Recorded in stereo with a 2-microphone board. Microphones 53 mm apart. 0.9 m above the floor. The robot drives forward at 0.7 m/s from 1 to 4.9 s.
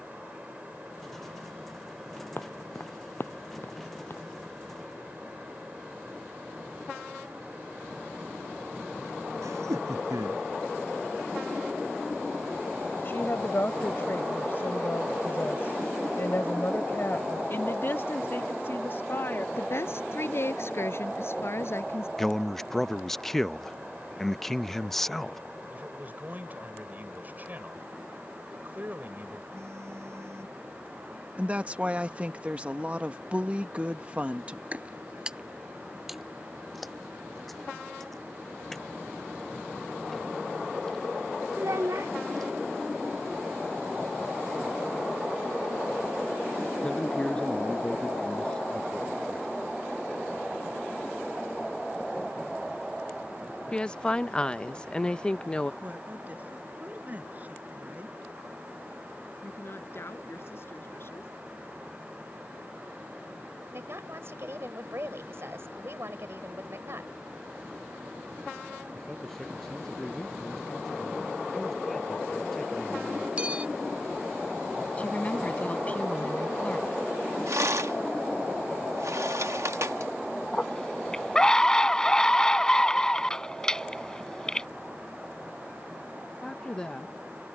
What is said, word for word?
Go through treatment some dogs today. And there's another cat. In the distance, they can see the spire. The best three-day excursion, as far as I can see. Gillimer's brother was killed, and the king himself. If it was going to enter the English Channel, clearly needed. And that's why I think there's a lot of bully good fun to. She has fine eyes, and I think no. What a disappointment, she cried. You cannot doubt your sister's wishes. McNutt wants to get even with Rayleigh, he says. We want to get even with McNutt. I felt the second sense of relief from responsibility. I was glad that they had taken him away. She remembered the old pew woman and Clark. That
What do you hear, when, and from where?
2.4 s footsteps: 45° left (ahead or behind); by 4.2 s 50° left (ahead or behind)
9.4 s laughter: 85° right
13.1 s a woman speaking: 45° left (ahead or behind)
17.5 s a woman speaking: 50° left (ahead or behind)
19.6 s a woman speaking: 55° left (ahead or behind)
22.2 s a man speaking: 5° left (ahead or behind)
25.7 s a man speaking: 40° right (ahead or behind)
29.5 s a phone buzzing: 70° right (ahead or behind)
31.4 s a woman speaking: 25° right (ahead or behind)
34.7 s footsteps: 30° right (ahead or behind); by 42.5 s 10° left (ahead or behind)
41.5 s a child speaking: 70° right (ahead or behind)
46.8 s a man speaking: 15° left (ahead or behind)
53.7 s a woman speaking: 20° left (ahead or behind)
55.8 s a woman speaking: 35° right (ahead or behind)
59.4 s a woman speaking: 50° left (ahead or behind)
63.7 s a woman speaking: 55° right (ahead or behind)
68.9 s a man speaking: 5° left (ahead or behind)
73.4 s a bell: 25° right (ahead or behind)
75.0 s a woman speaking: 25° left (ahead or behind)
77.5 s a rattle: 75° right (ahead or behind)
80.5 s a scream: 10° left (ahead or behind)
86.4 s a woman speaking: 20° left (ahead or behind)